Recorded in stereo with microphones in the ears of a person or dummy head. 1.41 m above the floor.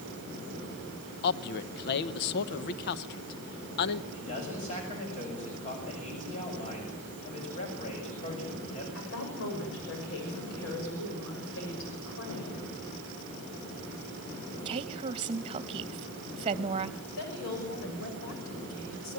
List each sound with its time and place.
1.2 s a man speaking: 60° left (ahead or behind), 0.9 m
4.1 s a man speaking: 35° left (ahead or behind), 7.5 m
8.9 s a woman speaking: 65° left (ahead or behind), 7.5 m
14.7 s a woman speaking: 30° right (ahead or behind), 1.4 m
17.2 s a woman speaking: 70° left (ahead or behind), 6 m